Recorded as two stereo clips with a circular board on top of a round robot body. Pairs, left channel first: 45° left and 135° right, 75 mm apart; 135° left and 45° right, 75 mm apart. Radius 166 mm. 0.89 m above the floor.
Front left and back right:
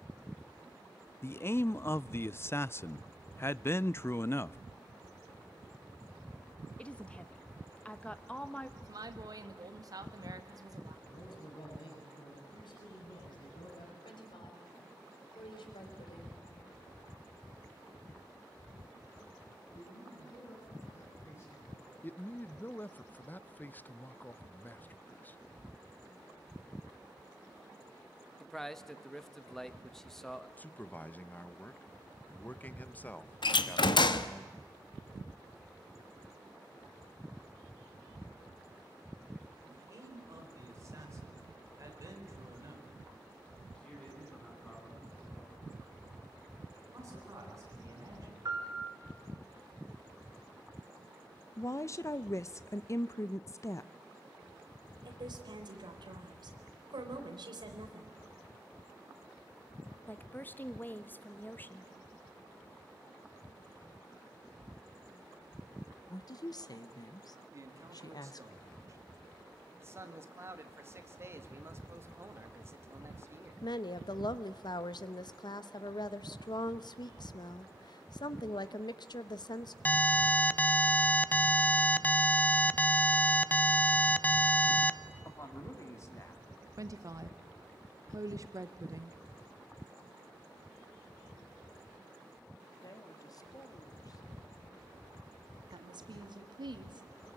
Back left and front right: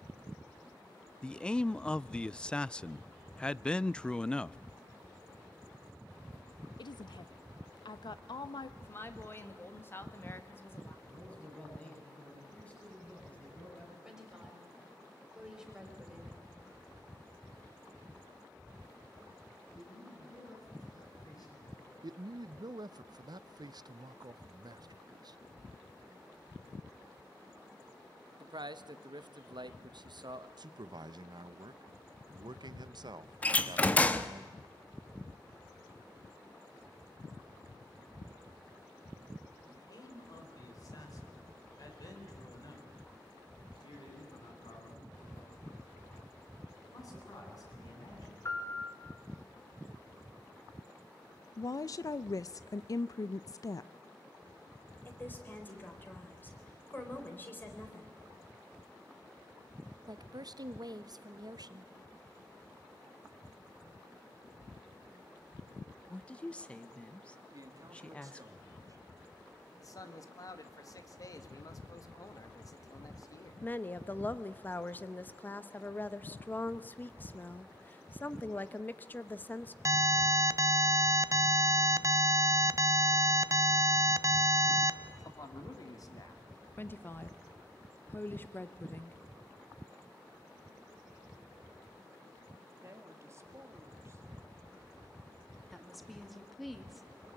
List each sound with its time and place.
1.2 s a man speaking: 70° left, 0.5 m
6.8 s a woman speaking: 120° left, 1.1 m
8.8 s a woman speaking: 165° right, 2 m
11.1 s a man speaking: 65° left, 7.5 m
14.1 s a woman speaking: 40° left, 6.5 m
19.7 s a man speaking: 100° left, 9 m
22.0 s a man speaking: 20° right, 0.5 m
28.4 s a man speaking: 40° right, 1.5 m
30.6 s a man speaking: 20° right, 0.8 m
33.4 s a door slam: 65° left, 1.1 m
39.7 s a man speaking: 175° left, 5 m
43.8 s a man speaking: 120° left, 9.5 m
46.9 s a man speaking: 175° left, 10 m
48.5 s a piano: 175° right, 4 m
51.6 s a woman speaking: 95° left, 0.6 m
55.0 s a woman speaking: 160° right, 4 m
60.1 s a woman speaking: 20° right, 1.6 m
66.1 s a woman speaking: 65° left, 1.3 m
67.5 s a man speaking: 85° right, 1.8 m
69.8 s a man speaking: 175° left, 2.5 m
73.6 s a woman speaking: 70° left, 1.0 m
79.8 s an alarm: 15° right, 0.9 m
85.2 s a man speaking: 100° left, 3 m
86.8 s a woman speaking: 165° right, 1.3 m
92.8 s a woman speaking: 10° left, 2.5 m
95.7 s a woman speaking: 135° right, 2.5 m